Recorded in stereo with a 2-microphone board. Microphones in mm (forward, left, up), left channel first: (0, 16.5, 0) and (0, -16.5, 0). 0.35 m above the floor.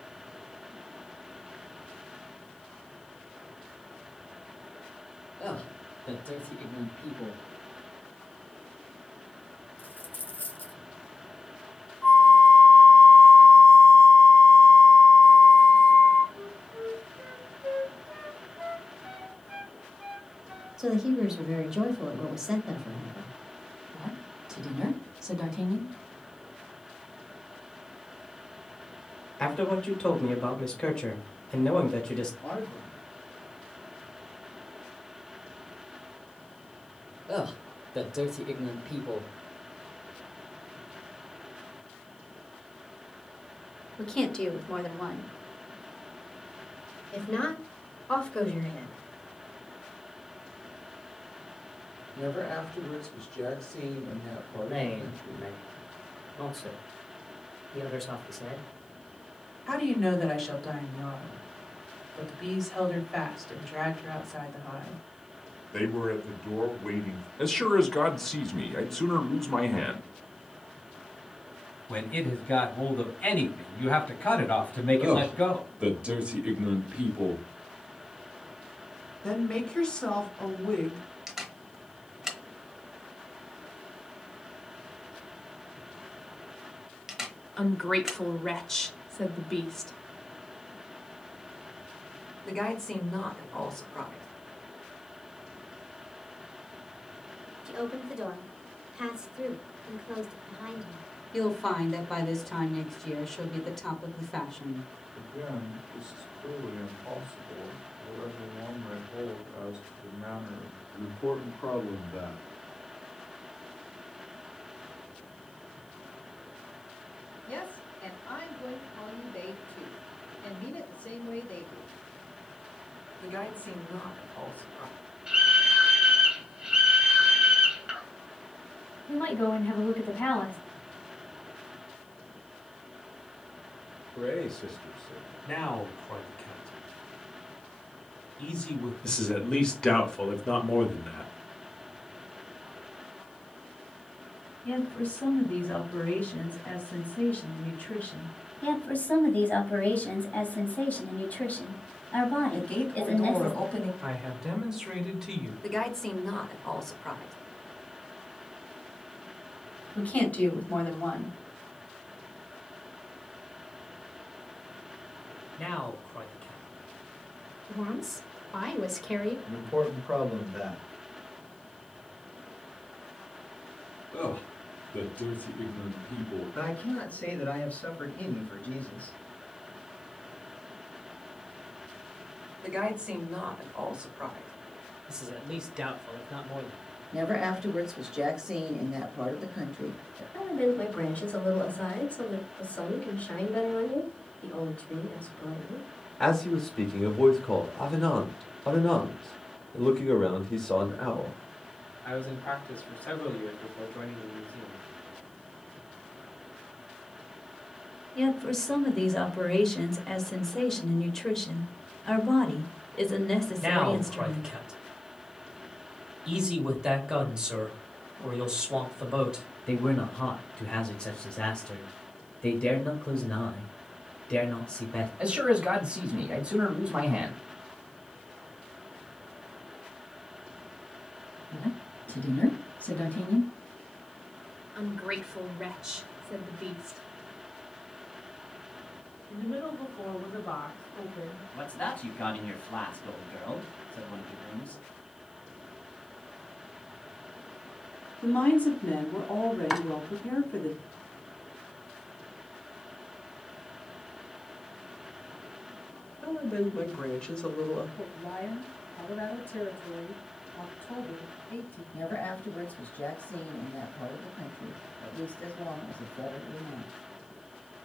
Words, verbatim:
Ugh, the dirty, ignorant people. So the Hebrews were very joyful at what was sent them from heaven. What? To dinner? Said D'Artagnan. After what you told me about Miss Kircher, and knowing that you just... Ugh, the dirty, ignorant people. We can't do with more than one. If not, off goes your head. Never afterwards was Jack seen in that part. Nay, nay. Also, the other softly said, how do you know that I shall die in the autumn? But the bees held her fast and dragged her outside the hive. They were at the door waiting. As sure as God sees me, I'd sooner lose my hand. When it has got hold of anything, you have to cut it off to make it Ugh, let go. The dirty, ignorant people. Then make yourself a wig. Ungrateful wretch, said the beast. The guide seemed not at all surprised. He opened the door, passed through, and closed it behind him. You'll find that by this time next year she'll be at the top of the fashion. Again, this is clearly impossible, whatever one may hold as to the manner. An important problem, that. Yes, and I'm going to call you Dave too, and mean it the same way they do. The guide seemed not at all surprised. We might go and have a look at the palace. Pray, sisters. Now, cried the captain. Easy with... This is at least doubtful, if not more than that. And for some of these operations as sensation and nutrition. And for some of these operations as sensation and nutrition, our body the gate is a door opening. I have demonstrated to you. The guide seemed not at all surprised. We can't do with more than one. Now, cried the captain. Once, I was carried. An important problem, that. Oh. The dirty, ignorant people. But I cannot say that I have suffered any for Jesus. The guide seemed not at all surprised. This is at least doubtful, if not more than. Never afterwards was Jack seen in that part of the country. I will bend my branches a little aside so that the sun can shine better on you. The old tree asked politely. As he was speaking, a voice called, Avenant, Avenant. And looking around, he saw an owl. I was in practice for several years before joining the museum. And for some of these operations as sensation and nutrition, our body is a necessary now, instrument. Now, cried the captain. Easy with that gun, sir, or you'll swamp the boat. They were not hot to hazard such disaster. They dared not close an eye, dare not see Beth. As sure as God sees me, I'd sooner lose my hand. What? To dinner? Said D'Artagnan. Ungrateful wretch, said the beast. In the middle of the floor was a box, open. What's that you've got in your flask, old girl? Said one of the grooms. The minds of men were already well prepared for this. I will bend my branches a little up. Lion, Colorado Territory, October eighteenth. Never afterwards was Jack seen in that part of the country, at least as long as the feather remained.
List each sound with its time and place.
5.4 s a man speaking: 40° left (ahead or behind), 1.3 m; by 7.4 s 60° left (ahead or behind), 2.5 m
9.8 s a dropped coin: 85° left, 2.5 m
12.0 s a flute: 40° left (ahead or behind), 1.1 m
16.4 s a flute: 5° right (ahead or behind), 1.2 m
20.8 s a woman speaking: 20° right (ahead or behind), 1.5 m
23.9 s a woman speaking: 20° right (ahead or behind), 1.8 m
29.4 s a man speaking: 25° left (ahead or behind), 1.3 m
32.4 s a man speaking: 55° left (ahead or behind), 2 m
37.3 s a man speaking: 15° right (ahead or behind), 0.9 m
44.0 s a woman speaking: 20° left (ahead or behind), 0.9 m
47.1 s a woman speaking: 30° left (ahead or behind), 1.1 m
52.1 s a woman speaking: 15° left (ahead or behind), 1.8 m
54.7 s a man speaking: 5° left (ahead or behind), 1.1 m
59.7 s a woman speaking: centre (ahead or behind), 1.6 m
65.7 s a man speaking: 15° left (ahead or behind), 1.4 m
67.4 s a man speaking: 10° left (ahead or behind), 0.8 m
71.9 s a man speaking: 55° left (ahead or behind), 1.6 m
75.0 s a man speaking: 40° right (ahead or behind), 1.2 m
79.2 s a woman speaking: 30° left (ahead or behind), 1.2 m
81.3 s a camera shutter: 15° right (ahead or behind), 1.1 m
87.6 s a woman speaking: 10° left (ahead or behind), 0.8 m
92.5 s a woman speaking: 15° left (ahead or behind), 1.0 m
97.7 s a woman speaking: 25° right (ahead or behind), 1.0 m
101.3 s a woman speaking: 10° left (ahead or behind), 0.9 m
105.1 s a man speaking: 25° right (ahead or behind), 1.6 m
110.9 s a man speaking: 55° left (ahead or behind), 2.5 m
117.5 s a woman speaking: 50° left (ahead or behind), 2.5 m
123.2 s a woman speaking: 50° left (ahead or behind), 3 m
125.3 s a scream: 25° right (ahead or behind), 1.6 m
129.1 s a woman speaking: 65° left (ahead or behind), 2 m
134.2 s a man speaking: 20° left (ahead or behind), 1.1 m
135.4 s a man speaking: 45° left (ahead or behind), 1.1 m
139.0 s a man speaking: 30° left (ahead or behind), 1.0 m
144.6 s a woman speaking: 60° left (ahead or behind), 2.5 m
148.6 s a woman speaking: 60° left (ahead or behind), 2.5 m
152.5 s a woman speaking: 40° left (ahead or behind), 2 m
154.0 s a man speaking: 15° right (ahead or behind), 1.1 m
155.6 s a woman speaking: 10° left (ahead or behind), 0.9 m
159.9 s a woman speaking: 55° left (ahead or behind), 2 m
165.6 s a man speaking: 35° left (ahead or behind), 1.7 m
167.7 s a woman speaking: centre (ahead or behind), 1.0 m
169.4 s a man speaking: 5° right (ahead or behind), 1.4 m
174.1 s a man speaking: 50° left (ahead or behind), 2.5 m
176.6 s a man speaking: 50° left (ahead or behind), 3 m
182.6 s a woman speaking: 35° right (ahead or behind), 1.4 m
185.1 s a man speaking: 25° right (ahead or behind), 0.8 m
187.1 s a woman speaking: 25° right (ahead or behind), 1.4 m
190.3 s a woman speaking: 45° left (ahead or behind), 2.5 m
196.2 s a man speaking: 20° left (ahead or behind), 1.0 m
202.0 s a man speaking: 50° left (ahead or behind), 2.5 m
208.2 s a woman speaking: 10° left (ahead or behind), 0.9 m
213.6 s a man speaking: 25° right (ahead or behind), 1.6 m
219.7 s a man speaking: 35° left (ahead or behind), 1.1 m
225.2 s a man speaking: 40° right (ahead or behind), 2.0 m
231.5 s a woman speaking: 60° left (ahead or behind), 2 m
234.8 s a woman speaking: 15° right (ahead or behind), 0.8 m
239.3 s a woman speaking: 50° left (ahead or behind), 1.8 m
241.5 s a man speaking: 45° left (ahead or behind), 1.9 m
248.2 s a woman speaking: 60° left (ahead or behind), 2 m
249.7 s chopping: 5° right (ahead or behind), 0.6 m
256.2 s a woman speaking: 30° left (ahead or behind), 1.0 m
258.0 s a woman speaking: 60° left (ahead or behind), 2.0 m
261.9 s a woman speaking: 60° left (ahead or behind), 2.5 m